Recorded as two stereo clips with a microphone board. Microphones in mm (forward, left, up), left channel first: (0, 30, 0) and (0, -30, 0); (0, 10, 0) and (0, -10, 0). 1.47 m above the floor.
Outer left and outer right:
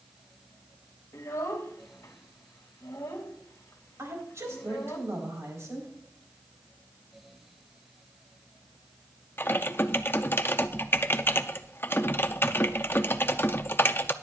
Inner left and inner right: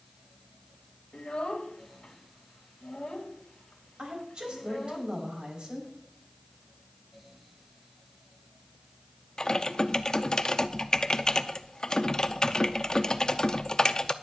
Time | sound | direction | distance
1.1 | a child speaking | 70° left (ahead or behind) | 1.6 m
4.0 | a woman speaking | 50° right (ahead or behind) | 4 m
9.4 | typing on a keyboard | 40° left (ahead or behind) | 0.6 m